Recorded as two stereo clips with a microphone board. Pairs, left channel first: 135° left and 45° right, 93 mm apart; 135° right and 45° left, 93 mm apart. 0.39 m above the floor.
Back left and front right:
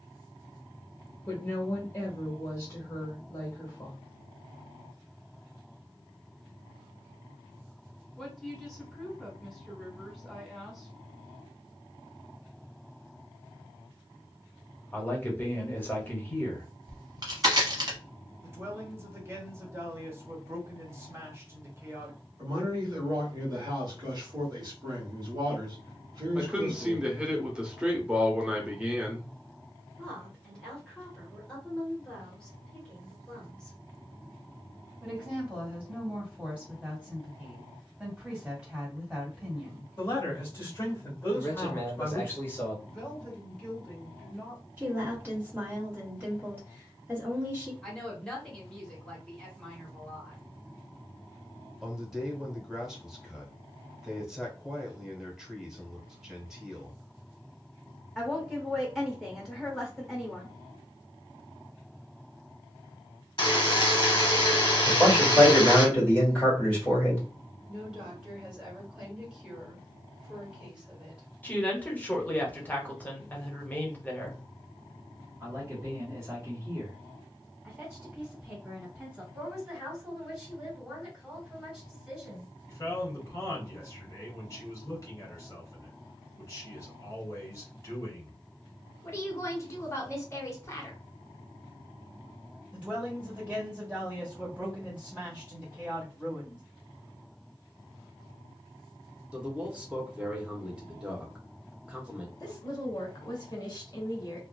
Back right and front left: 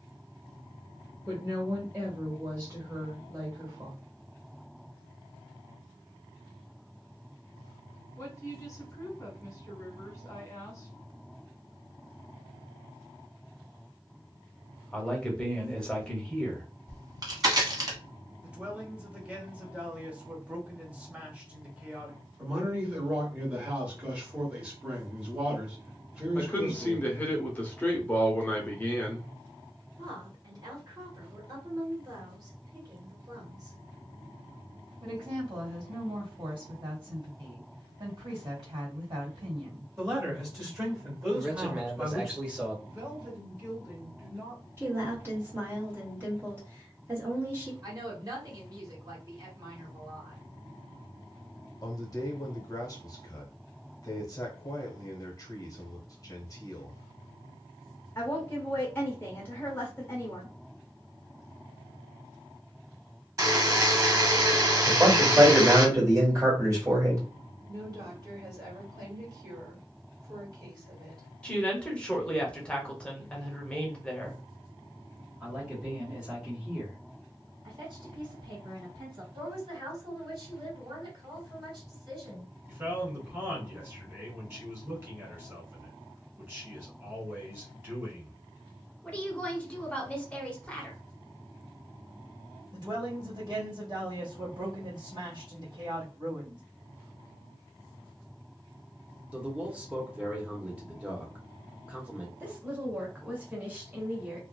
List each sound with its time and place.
1.3 s a woman speaking: 95° left, 1.0 m
8.2 s a woman speaking: 140° right, 1.2 m
14.9 s a man speaking: 165° left, 0.8 m
16.9 s a crack: straight ahead, 0.9 m
18.4 s a man speaking: 15° right, 0.9 m
22.4 s a man speaking: 30° right, 1.2 m
26.4 s a man speaking: 105° right, 0.8 m
30.0 s a woman speaking: 55° left, 1.5 m
35.0 s a woman speaking: 30° left, 1.8 m
40.0 s a man speaking: 80° left, 1.2 m
41.3 s a man speaking: 110° left, 0.9 m
42.9 s a woman speaking: 65° left, 1.5 m
44.8 s a woman speaking: 5° left, 1.6 m
47.8 s a woman speaking: 55° left, 1.3 m
51.8 s a man speaking: 125° right, 1.1 m
58.1 s a woman speaking: 125° right, 0.8 m
63.4 s a buzzer: 100° left, 1.1 m
64.8 s a man speaking: 70° left, 1.6 m
67.7 s a woman speaking: 30° left, 1.8 m
71.4 s a woman speaking: 170° left, 0.8 m
75.4 s a man speaking: 25° right, 1.5 m
77.6 s a woman speaking: 30° left, 1.9 m
79.3 s a woman speaking: 35° left, 2 m
82.7 s a man speaking: 95° left, 1.7 m
89.0 s a woman speaking: 160° left, 0.9 m
92.7 s a man speaking: 25° left, 1.3 m
99.3 s a man speaking: 5° left, 0.8 m
102.4 s a woman speaking: 110° left, 1.2 m